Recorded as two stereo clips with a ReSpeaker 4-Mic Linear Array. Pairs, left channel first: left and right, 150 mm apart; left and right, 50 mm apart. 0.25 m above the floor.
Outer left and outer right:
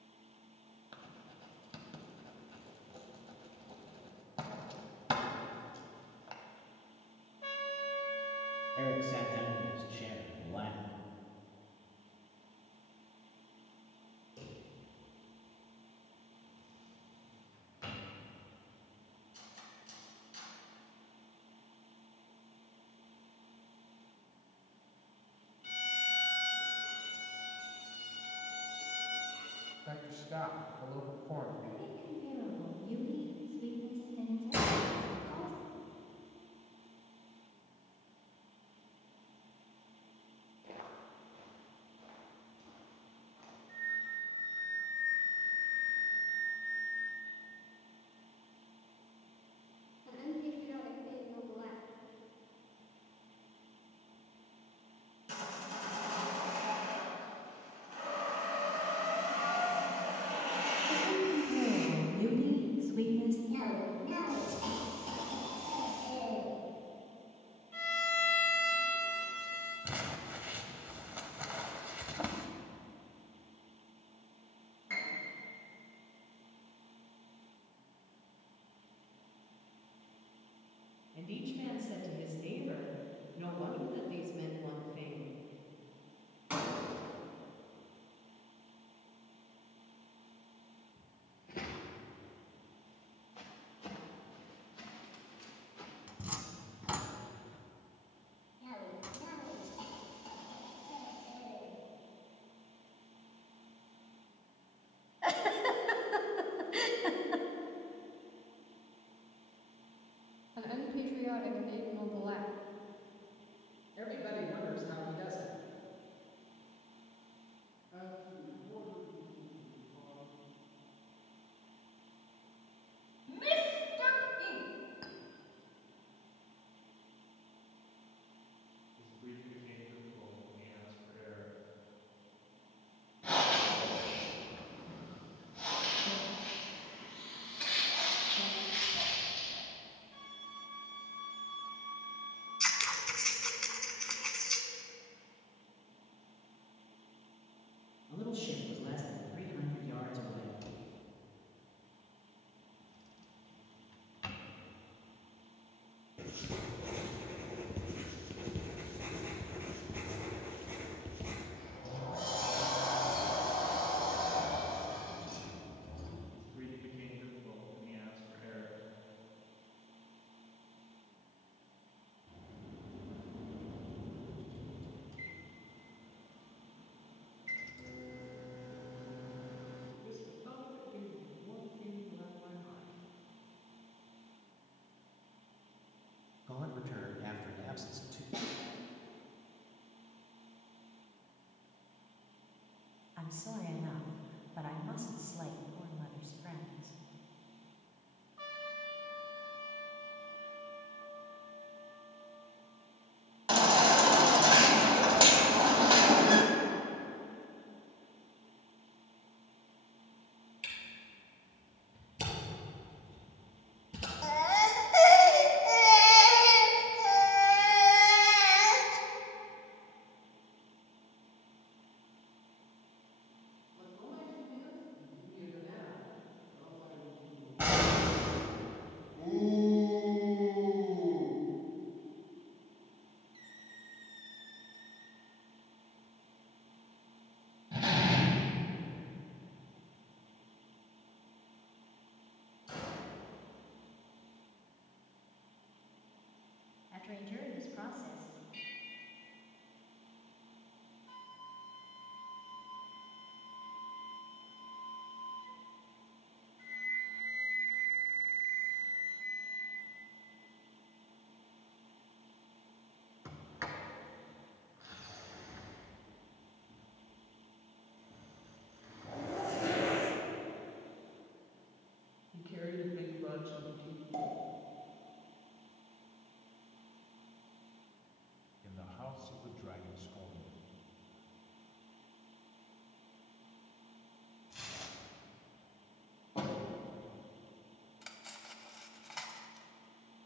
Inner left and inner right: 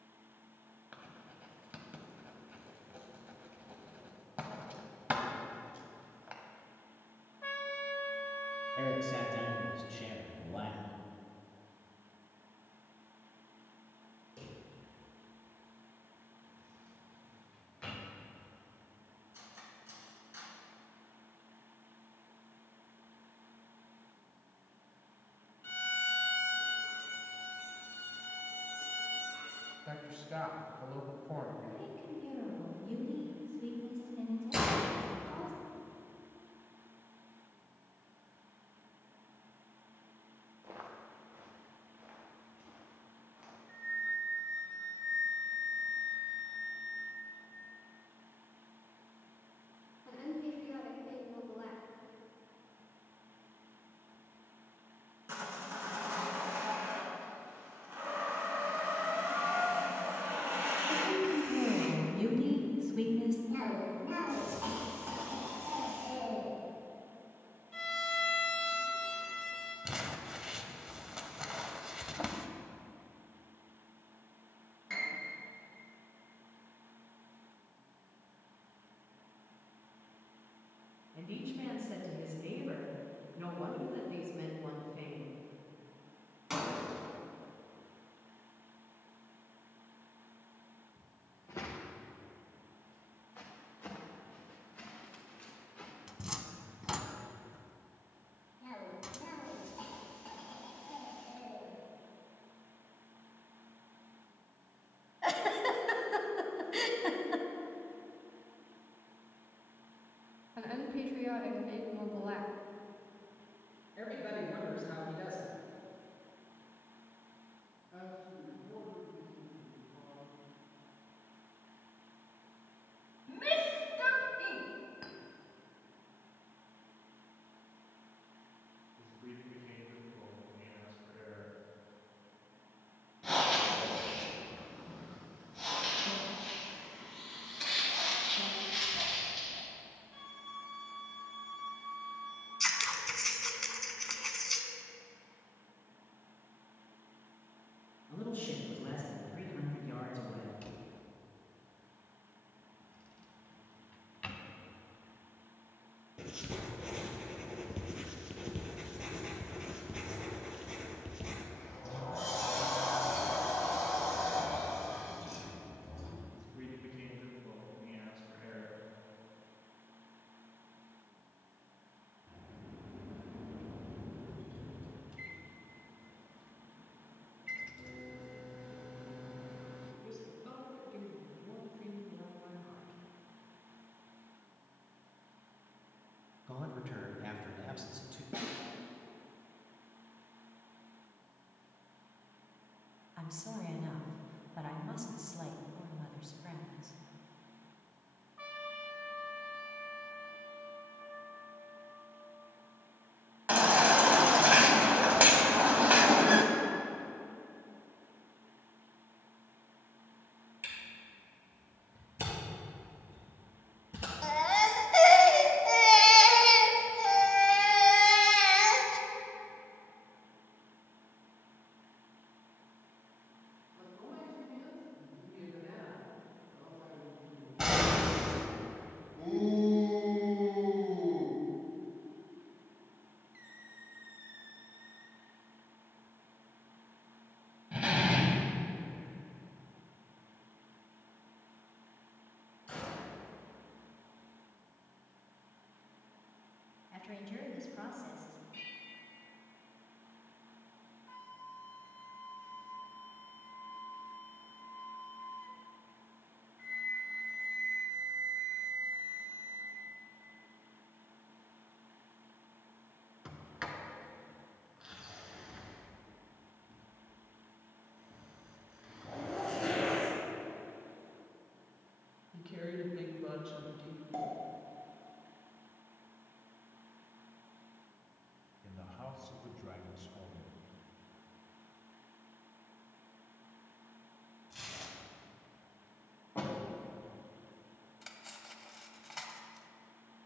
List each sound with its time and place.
0.9 s writing: 35° right (ahead or behind), 0.9 m
7.4 s a trumpet: 45° left (ahead or behind), 0.6 m
8.8 s a man speaking: 10° left (ahead or behind), 1.1 m
14.4 s a drawer: 25° left (ahead or behind), 3 m
19.3 s cutlery clinking: 70° right (ahead or behind), 2.0 m
25.6 s a violin: 50° left (ahead or behind), 0.6 m
29.9 s a man speaking: 25° right (ahead or behind), 1.2 m
31.6 s a woman speaking: 35° left (ahead or behind), 1.4 m
34.5 s a gunshot: 15° right (ahead or behind), 1.8 m
40.6 s footsteps: 65° right (ahead or behind), 1.4 m; by 43.6 s 20° right (ahead or behind), 3.5 m
43.7 s a flute: 20° left (ahead or behind), 2.5 m
50.0 s a woman speaking: 55° left (ahead or behind), 2 m
55.3 s sawing: 70° right (ahead or behind), 1.7 m
60.9 s a woman speaking: 20° right (ahead or behind), 1.1 m
63.5 s a cough: 55° right (ahead or behind), 3 m
67.7 s a violin: 15° left (ahead or behind), 1.8 m
69.8 s crumpling: 10° right (ahead or behind), 0.6 m
74.9 s a piano: 15° left (ahead or behind), 2.5 m
81.1 s a woman speaking: 60° right (ahead or behind), 2 m
86.5 s breaking glass: 10° right (ahead or behind), 1.5 m
91.0 s footsteps: 85° left, 1.7 m; by 95.9 s 20° left (ahead or behind), 3 m
96.1 s a cupboard door: 10° right (ahead or behind), 0.5 m
98.6 s a cough: 40° left (ahead or behind), 2 m
105.2 s a giggle: 5° right (ahead or behind), 0.6 m
110.6 s a woman speaking: 35° right (ahead or behind), 1.1 m
114.0 s a woman speaking: 30° left (ahead or behind), 2.5 m
117.9 s a man speaking: 25° left (ahead or behind), 2.5 m
123.3 s a shout: 40° left (ahead or behind), 1.3 m
125.0 s a clink: 20° right (ahead or behind), 0.9 m
129.0 s a man speaking: 55° right (ahead or behind), 2 m
133.2 s breathing: 10° left (ahead or behind), 2 m
140.1 s a flute: 10° left (ahead or behind), 2.5 m
142.6 s scissors: 5° left (ahead or behind), 0.7 m
148.1 s a man speaking: 40° left (ahead or behind), 2 m
150.6 s a drawer: 25° left (ahead or behind), 0.8 m
156.2 s writing: 15° right (ahead or behind), 1.1 m
161.6 s a sliding door: 80° left, 1.9 m
166.3 s a man speaking: 10° right (ahead or behind), 2.0 m
172.3 s a sliding door: 40° right (ahead or behind), 0.8 m
175.1 s a microwave: 20° right (ahead or behind), 0.7 m
180.0 s a woman speaking: 20° left (ahead or behind), 2.5 m
186.5 s a man speaking: 25° right (ahead or behind), 1.2 m
188.3 s a snare drum: 55° right (ahead or behind), 1.9 m
193.2 s a woman speaking: 15° right (ahead or behind), 1.0 m
198.4 s a trumpet: 30° right (ahead or behind), 0.9 m
203.5 s a baby crying: 35° right (ahead or behind), 0.7 m
210.6 s a camera shutter: 65° right (ahead or behind), 2.5 m
214.2 s a baby crying: 20° left (ahead or behind), 0.6 m
223.8 s a woman speaking: 35° right (ahead or behind), 3 m
227.6 s an explosion: 15° right (ahead or behind), 1.1 m
229.2 s a shout: 20° left (ahead or behind), 1.5 m
233.3 s a squeak: 35° right (ahead or behind), 0.7 m
237.7 s a door slam: 30° right (ahead or behind), 0.8 m
242.7 s a gunshot: 30° left (ahead or behind), 1.6 m
246.9 s a woman speaking: 10° left (ahead or behind), 1.5 m
248.5 s a bell: 65° left (ahead or behind), 1.0 m
251.1 s a flute: 40° left (ahead or behind), 0.6 m
256.6 s a flute: 25° right (ahead or behind), 1.3 m
263.2 s a sliding door: 20° right (ahead or behind), 1.0 m
269.0 s a zipper: 20° left (ahead or behind), 1.5 m
272.3 s a woman speaking: 15° right (ahead or behind), 1.4 m
274.1 s a pop: 65° right (ahead or behind), 3 m
278.6 s a man speaking: 5° left (ahead or behind), 0.9 m
284.5 s tearing paper: centre (ahead or behind), 1.3 m
286.4 s a door slam: 45° left (ahead or behind), 1.6 m
288.0 s cutlery clinking: centre (ahead or behind), 0.8 m